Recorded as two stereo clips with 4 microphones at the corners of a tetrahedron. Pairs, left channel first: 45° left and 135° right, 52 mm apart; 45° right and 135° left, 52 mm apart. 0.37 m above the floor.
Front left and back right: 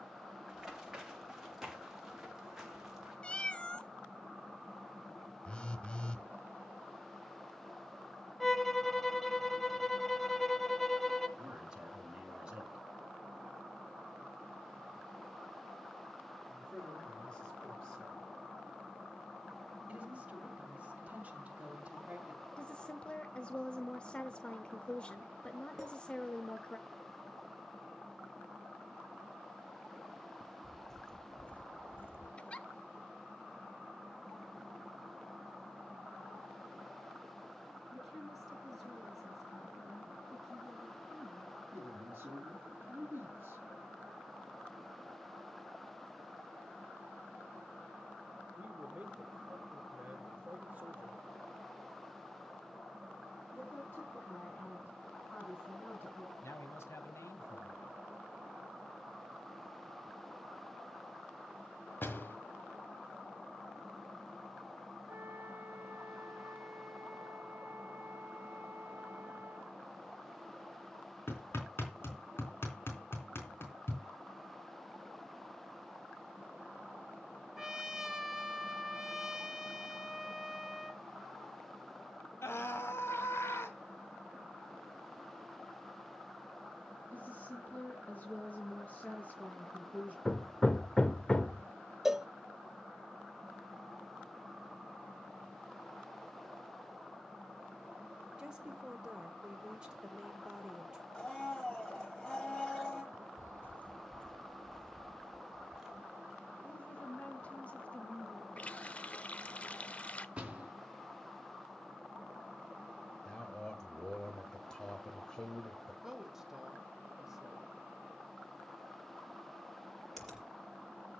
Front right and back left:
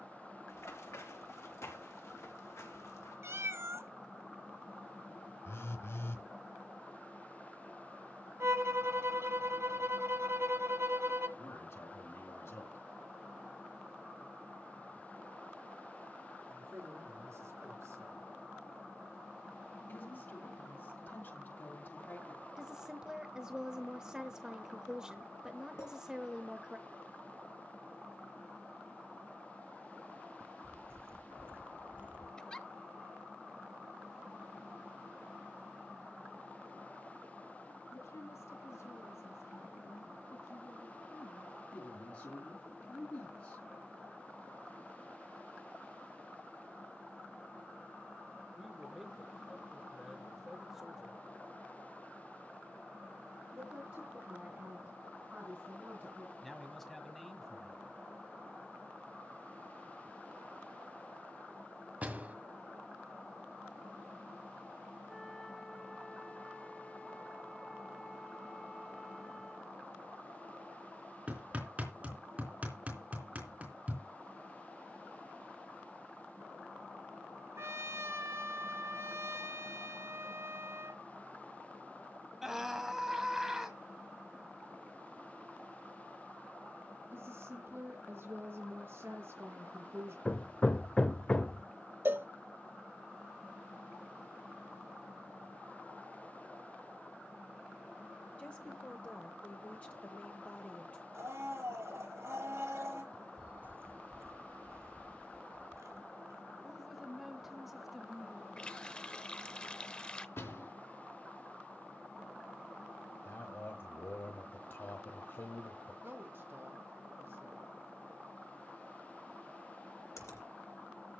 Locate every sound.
0.5 s running footsteps: 55° right, 5.5 m
3.2 s a cat meowing: 110° left, 0.7 m
5.5 s a phone buzzing: 25° right, 1.0 m
8.4 s a violin: 130° left, 0.8 m
11.4 s a man speaking: 65° right, 3 m
16.5 s a man speaking: 115° left, 4.5 m
19.9 s a woman speaking: 80° right, 2.5 m
22.6 s a woman speaking: 80° left, 0.8 m
25.8 s a clink: 45° right, 5.5 m
30.4 s footsteps: 160° left, 0.6 m; by 32.3 s 80° left, 1.1 m
32.4 s a giggle: 10° left, 0.8 m
37.9 s a woman speaking: 45° right, 5.5 m
41.7 s a man speaking: 80° right, 2 m
48.6 s a man speaking: 135° right, 1.0 m
53.5 s a woman speaking: 95° left, 3.5 m
56.4 s a man speaking: 40° left, 1.9 m
62.0 s a door slam: 80° left, 1.8 m
65.1 s a flute: 120° right, 1.1 m
71.3 s hammering: 75° left, 4 m
77.6 s a trumpet: 145° left, 1.2 m
82.4 s a scream: 55° left, 2.5 m
87.1 s a woman speaking: 100° left, 5 m
90.2 s hammering: 5° right, 0.8 m
92.0 s a cowbell: 145° left, 0.7 m
98.4 s a woman speaking: 80° right, 1.0 m
101.1 s a blender: 115° left, 7 m
103.1 s footsteps: 30° left, 0.7 m; by 106.4 s 135° left, 3.5 m
106.6 s a woman speaking: 55° left, 1.5 m
108.6 s a running tap: 5° left, 0.8 m
110.4 s a door slam: 70° right, 3 m
113.2 s a man speaking: 25° right, 1.2 m
116.0 s a man speaking: 145° left, 1.6 m
120.2 s a finger snap: 45° right, 6 m